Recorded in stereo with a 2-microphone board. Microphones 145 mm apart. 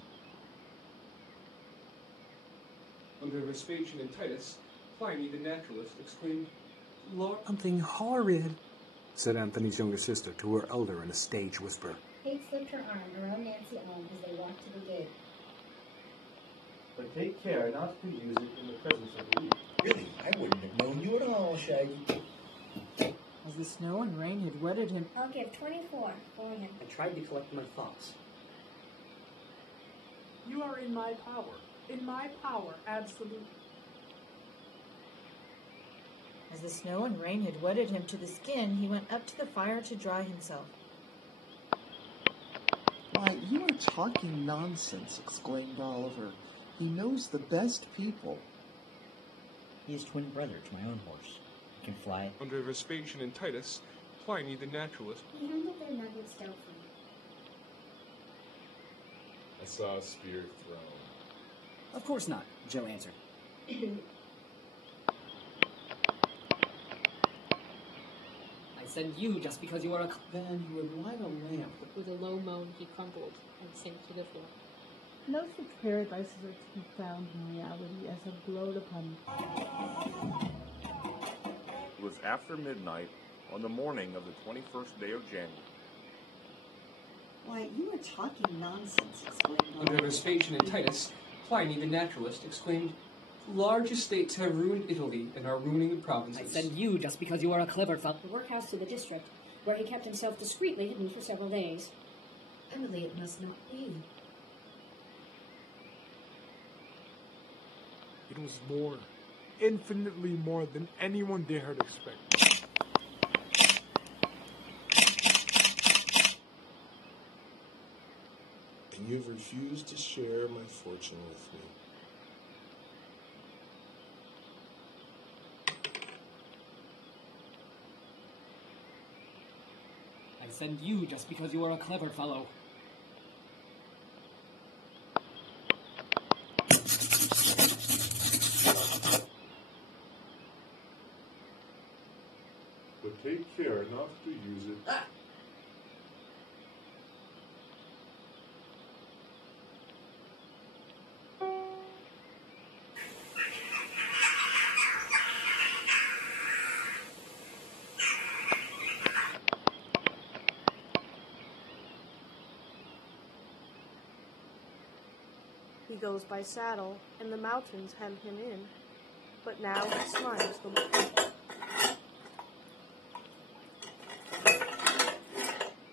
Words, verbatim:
Under Vespasian and Titus, Pliny the naturalist exclaimed, "Lord..." "Something horrid," said Anthony's younger sister to her elder in a stage whisper. Kate slipped her arm around Nancy Ellen as they walked to the gate. "But take care not to use it in the presence of the weak." "Really, I wouldn't have known you at all, Shaggy." As the snow and rain had wetted him, "I'll give twenty-four for him." I tried to collect my thoughts. "You are in my power. In my power, absolutely." As the snow and rain had wetted him to the skin, he went up to the fire to dry himself. "Why, you are talking nonsense," exclaimed Oliver. "He knows the best people." "He is twin brother to my own horse. He can fly." Under Vespasian and Titus, Pliny the naturalist. He handled their nuggets stealthily. "I saw a spear thrown." "Of course not," Joe answered. "I send you just because you are a..." Then he would light a lamp. With a low moan, he crumpled and sank to the floor. No such paradises are to be found in reality as have glowed upon me. It was after midnight on the morning of the twenty-first day of January. "Why, you are talking nonsense," exclaimed Under Vespasian and Titus, Pliny the naturalist exclaimed, "Large estates have ruined Italy and are ruining the provinces." "I send you just because you are a clever fellow." The workhouse to the district, where he kept himself discreetly hidden for several days. Emily, it must not be. It was more, infinitely more than anyone dared expect. And you've refused to share my fortune with me. "I send you just because you are a clever fellow." But take care not to use it. Ah! He goes by saddle, and the mountains hem him in, but now he smiles the more.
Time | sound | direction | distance
3.2 | a man speaking | 20° right (ahead or behind) | 4.5 m
7.5 | a man speaking | 20° right (ahead or behind) | 0.6 m
12.2 | a woman speaking | 75° right (ahead or behind) | 3 m
17.0 | a man speaking | 20° right (ahead or behind) | 5 m
19.8 | a man speaking | 70° right (ahead or behind) | 3 m
22.1 | ticking | 20° left (ahead or behind) | 2 m
23.4 | a woman speaking | 35° right (ahead or behind) | 0.7 m
25.1 | a woman speaking | 70° right (ahead or behind) | 3 m
26.8 | a man speaking | 75° left (ahead or behind) | 3.5 m
30.4 | a woman speaking | 15° left (ahead or behind) | 3 m
36.5 | a woman speaking | 50° left (ahead or behind) | 1.4 m
43.1 | a woman speaking | 30° right (ahead or behind) | 1.0 m
49.9 | a man speaking | 50° left (ahead or behind) | 1.2 m
52.4 | a man speaking | 5° left (ahead or behind) | 0.5 m
55.3 | a woman speaking | 15° left (ahead or behind) | 6 m
59.6 | a man speaking | 80° left | 3 m
61.9 | a man speaking | 25° left (ahead or behind) | 0.9 m
63.7 | laughter | 5° left (ahead or behind) | 4.5 m
68.8 | a man speaking | 40° left (ahead or behind) | 1.8 m
70.3 | a woman speaking | 45° left (ahead or behind) | 3 m
72.0 | a woman speaking | 40° right (ahead or behind) | 1.1 m
75.3 | a woman speaking | 20° left (ahead or behind) | 0.7 m
79.3 | singing | 45° left (ahead or behind) | 7.5 m
82.0 | a man speaking | 15° left (ahead or behind) | 0.8 m
87.4 | a woman speaking | 45° left (ahead or behind) | 6.5 m
89.8 | a man speaking | 30° left (ahead or behind) | 4.5 m
96.3 | a man speaking | 60° left (ahead or behind) | 0.8 m
98.2 | a woman speaking | 50° right (ahead or behind) | 2 m
102.7 | a woman speaking | 75° left (ahead or behind) | 4 m
108.3 | a man speaking | 10° left (ahead or behind) | 0.6 m
112.3 | a camera shutter | 50° left (ahead or behind) | 0.7 m
118.9 | a man speaking | 55° right (ahead or behind) | 1.1 m
125.7 | a dropped coin | 60° left (ahead or behind) | 0.9 m
130.4 | a man speaking | 50° left (ahead or behind) | 1.3 m
136.7 | writing | 50° left (ahead or behind) | 1.0 m
143.0 | a man speaking | 65° left (ahead or behind) | 3.5 m
144.9 | a shout | 30° left (ahead or behind) | 4 m
151.4 | a piano | 15° right (ahead or behind) | 2.5 m
153.0 | a bird | 40° left (ahead or behind) | 3.5 m
165.9 | a woman speaking | 20° left (ahead or behind) | 0.8 m
169.8 | dishes clattering | 15° left (ahead or behind) | 2 m